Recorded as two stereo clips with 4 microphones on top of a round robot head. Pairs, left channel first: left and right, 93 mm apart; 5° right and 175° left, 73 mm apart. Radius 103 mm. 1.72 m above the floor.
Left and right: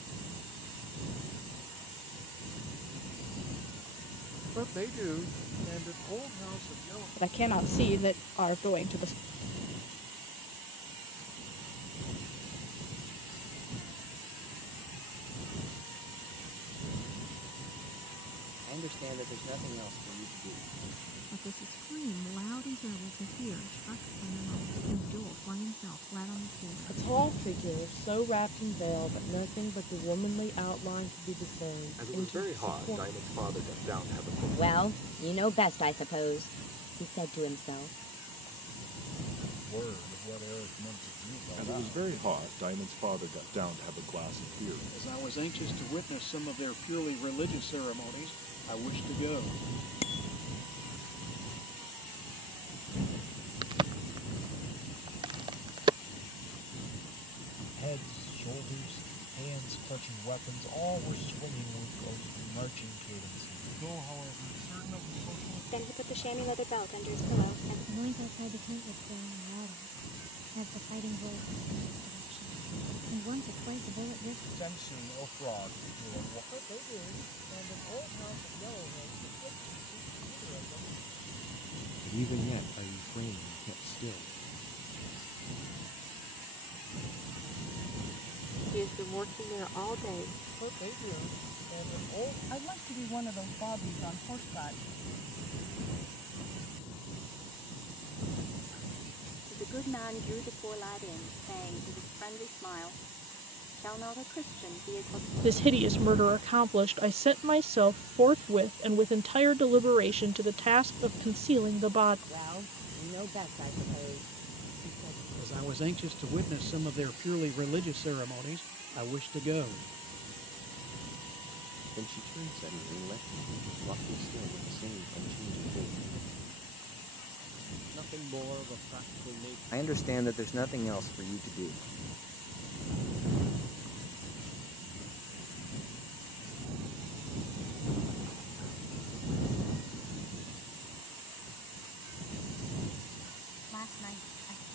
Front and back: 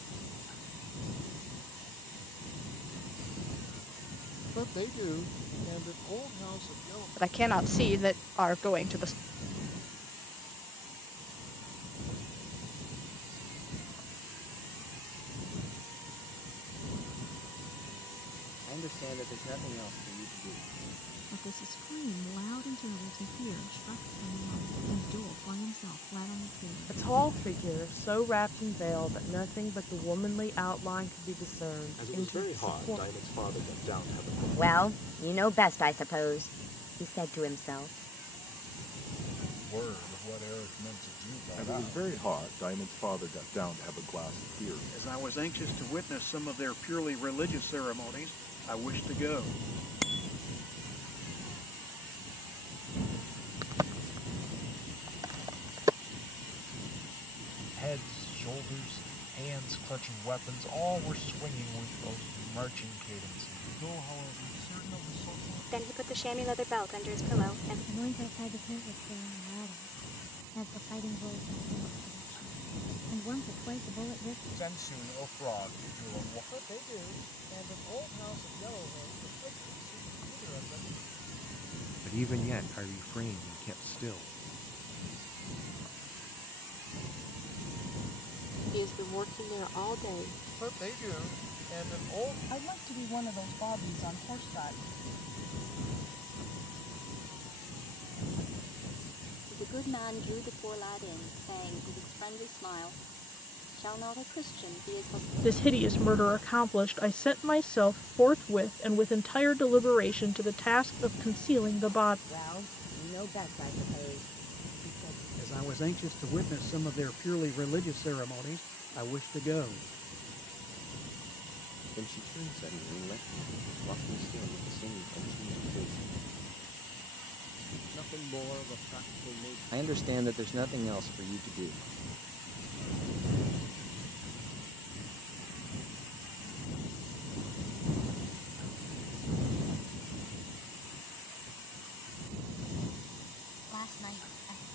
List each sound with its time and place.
4.5 s a man speaking: 20° right; by 7.1 s 10° left
7.2 s a woman speaking: 85° left
18.7 s a man speaking: 60° right
21.3 s a woman speaking: 15° left
26.9 s a woman speaking: 55° left
32.0 s a man speaking: 20° right
34.6 s a woman speaking: 55° left
39.7 s a man speaking: 40° left
41.6 s a man speaking: 80° right
44.9 s a man speaking: 55° left
50.0 s a bicycle bell: 85° left
53.6 s a crack: 120° right
57.8 s a man speaking: 70° left
63.8 s a man speaking: 5° right
65.7 s a woman speaking: 90° left
67.9 s a woman speaking: 75° right
74.6 s a man speaking: 35° left
76.5 s a man speaking: 35° left
82.0 s a man speaking: 70° left
88.7 s a woman speaking: 15° left
90.6 s a man speaking: 75° left
92.5 s a woman speaking: 20° left
99.5 s a woman speaking: 15° left
105.4 s a woman speaking: 85° right
112.3 s a woman speaking: 45° right
115.4 s a man speaking: 60° right
122.0 s a man speaking: 45° right
127.9 s a man speaking: 50° right
129.7 s a man speaking: 150° left
143.7 s a woman speaking: 25° left